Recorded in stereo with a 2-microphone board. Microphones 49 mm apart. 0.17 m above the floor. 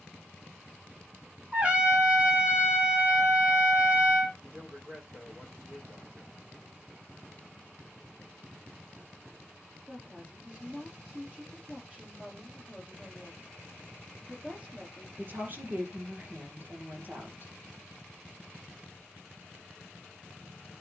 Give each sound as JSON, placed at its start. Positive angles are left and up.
{"t": 1.5, "sound": "a trumpet", "side_deg": -25, "distance_m": 1.7}
{"t": 4.4, "sound": "a man speaking", "side_deg": -35, "distance_m": 7.0}
{"t": 9.9, "sound": "a woman speaking", "side_deg": -20, "distance_m": 6.0}
{"t": 15.2, "sound": "a woman speaking", "side_deg": -45, "distance_m": 5.0}